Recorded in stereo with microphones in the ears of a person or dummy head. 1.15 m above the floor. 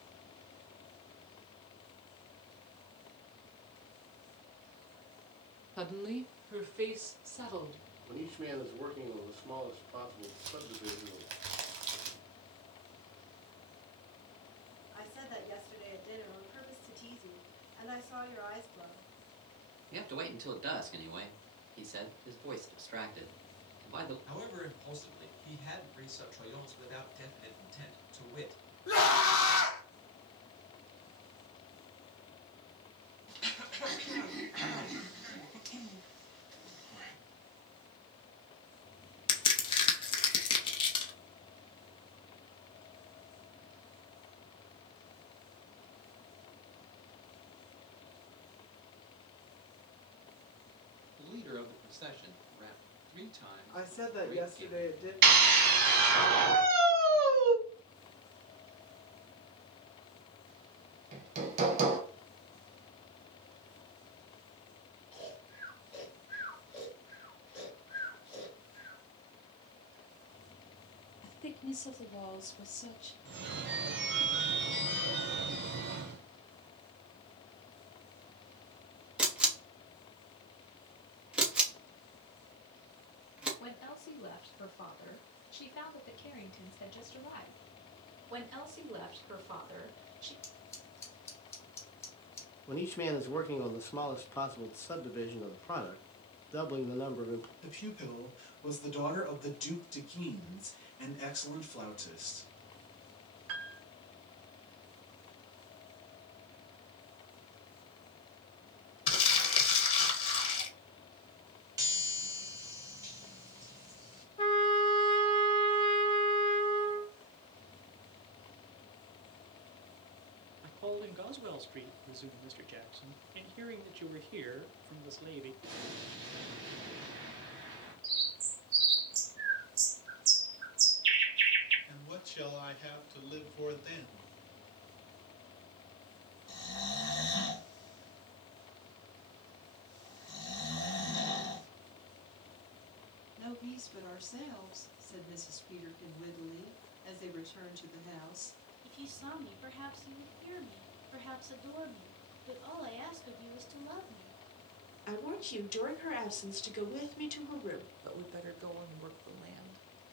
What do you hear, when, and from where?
5.8 s a woman speaking: 5° left (ahead or behind), 0.8 m; by 7.8 s 15° right (ahead or behind), 2.5 m
8.1 s a man speaking: 25° right (ahead or behind), 1.9 m
10.2 s a crack: 65° right (ahead or behind), 1.2 m
14.9 s a woman speaking: 35° left (ahead or behind), 2.5 m
19.9 s a man speaking: 45° right (ahead or behind), 1.8 m
24.3 s a man speaking: 60° left (ahead or behind), 3 m
28.9 s a scream: 80° left, 1.0 m
33.3 s throat clearing: centre (ahead or behind), 1.8 m
39.3 s a crack: 25° left (ahead or behind), 0.7 m
51.2 s a man speaking: 25° right (ahead or behind), 1.3 m
53.7 s a woman speaking: 30° left (ahead or behind), 2.5 m
55.2 s a scream: 55° right (ahead or behind), 2.5 m
61.1 s hammering: 40° right (ahead or behind), 0.9 m
65.1 s snoring: 30° left (ahead or behind), 1.5 m
71.2 s a woman speaking: 40° left (ahead or behind), 0.7 m
73.2 s a phone ringing: 55° right (ahead or behind), 0.6 m
79.2 s a camera shutter: 5° right (ahead or behind), 1.1 m
83.6 s a woman speaking: 65° left (ahead or behind), 0.9 m
88.3 s a woman speaking: 40° right (ahead or behind), 2 m
90.4 s scissors: 15° left (ahead or behind), 0.9 m
92.7 s a man speaking: 10° left (ahead or behind), 0.6 m
97.6 s a man speaking: 35° left (ahead or behind), 1.7 m
103.5 s a piano: 65° right (ahead or behind), 0.6 m
109.1 s crumpling: 30° left (ahead or behind), 1.2 m
111.8 s a chime: 15° right (ahead or behind), 0.7 m
114.4 s a trumpet: 25° left (ahead or behind), 0.7 m
120.6 s a man speaking: 55° right (ahead or behind), 0.7 m
125.6 s an explosion: 25° right (ahead or behind), 1.5 m
128.0 s a bird: 65° right (ahead or behind), 1.2 m
131.9 s a man speaking: 45° left (ahead or behind), 1.2 m
136.5 s snoring: 20° left (ahead or behind), 1.4 m
143.4 s a woman speaking: 70° left (ahead or behind), 2.5 m
148.8 s a woman speaking: 35° right (ahead or behind), 1.4 m
155.1 s a woman speaking: 40° left (ahead or behind), 1.1 m
158.0 s a woman speaking: 70° right (ahead or behind), 0.6 m